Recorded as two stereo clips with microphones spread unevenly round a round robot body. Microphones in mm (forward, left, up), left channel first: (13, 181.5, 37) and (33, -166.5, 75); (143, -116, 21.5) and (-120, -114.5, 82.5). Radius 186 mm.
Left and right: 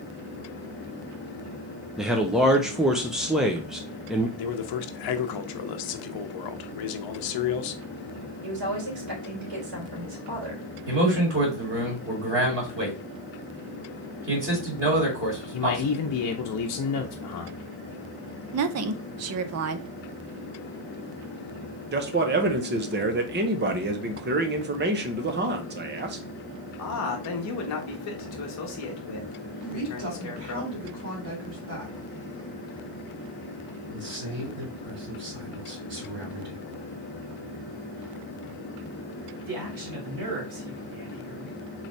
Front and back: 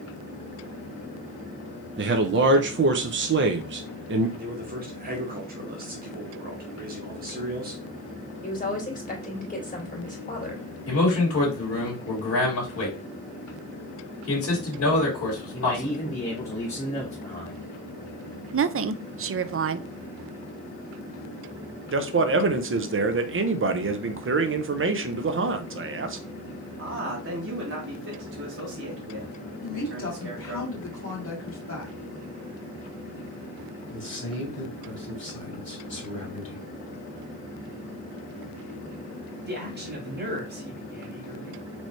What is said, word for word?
They had a large force of slaves. And they were the first agriculturalists of the Old World, raising all the cereals. He was always expecting to get some from his father. He motioned toward the room where Graham must wait. He insisted no other course was possible. He might even be able to leave some notes behind. Nothing, she replied. Just what evidence is there that anybody has been clearing information to the Hans, I asked. Ah, then you would not be fit to associate with. Lead doesn't pound the Klondikers back. The same impressive silence surrounded him. The action of the nerves, he began eagerly.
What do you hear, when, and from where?
2.0 s a man speaking: 175° left, 0.6 m
4.4 s a man speaking: 115° left, 0.8 m
8.4 s a woman speaking: 60° right, 2.5 m
10.9 s a man speaking: 30° right, 2.5 m
15.5 s a man speaking: 65° left, 0.7 m
18.5 s a woman speaking: 130° right, 0.5 m
21.9 s a man speaking: 140° right, 0.8 m
26.8 s a man speaking: 125° left, 1.0 m
29.6 s a woman speaking: 30° right, 2.5 m
33.9 s a man speaking: 60° right, 3 m
39.5 s a man speaking: 125° right, 1.9 m